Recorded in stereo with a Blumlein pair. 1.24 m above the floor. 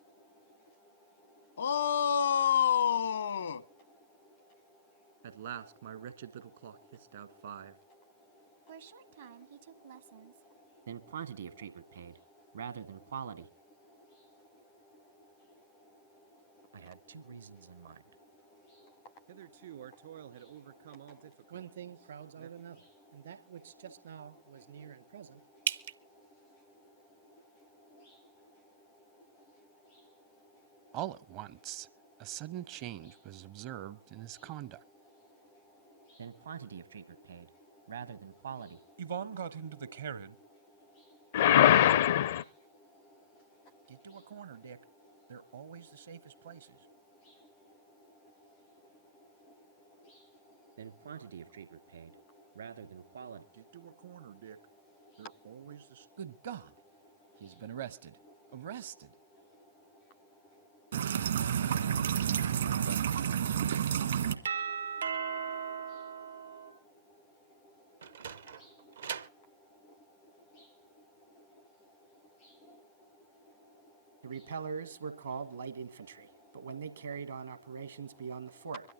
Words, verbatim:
Oh! At last, my wretched little clock hissed out five. For a short time, he took lessons. Then quantity of treatment paid, rather than quality. I had two reasons in mind. Hitherto our toil had overcome all difficulties. One thing crowds out another, and that which just now was near and present all at once, a sudden change was observed in his conduct. Then quantity of treatment paid, rather than quality. Yvonne got into the carriage. Get to a corner, Dick. They're always the safest places. Then quantity of treatment paid, rather than quality. Get to a corner, Dick. They're always the... Good God! He's been arrested. Arrested! The repellers were called light infantry, but when they carried on operations beyond the fort,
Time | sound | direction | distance
1.6 | a shout | 65° left | 0.9 m
5.2 | a man speaking | 65° right | 1.5 m
8.7 | a woman speaking | 65° right | 1.3 m
10.9 | a man speaking | 65° right | 1.5 m
16.7 | a man speaking | 70° right | 0.9 m
19.3 | a man speaking | 60° right | 1.5 m
21.5 | a man speaking | 65° right | 1.8 m
25.7 | dripping | 60° right | 0.7 m
30.9 | a man speaking | 45° right | 0.7 m
36.2 | a man speaking | 70° right | 1.3 m
39.0 | a man speaking | 65° right | 1.1 m
41.3 | a whoosh | 60° left | 0.6 m
43.9 | a man speaking | 65° right | 1.1 m
50.8 | a man speaking | 70° right | 2 m
53.5 | a man speaking | 65° right | 1.6 m
56.2 | a man speaking | 60° right | 1.0 m
60.9 | dripping | 65° right | 1.6 m
64.5 | a doorbell | 70° right | 2.5 m
68.0 | a sliding door | 65° right | 0.8 m
74.2 | a man speaking | 70° right | 1.6 m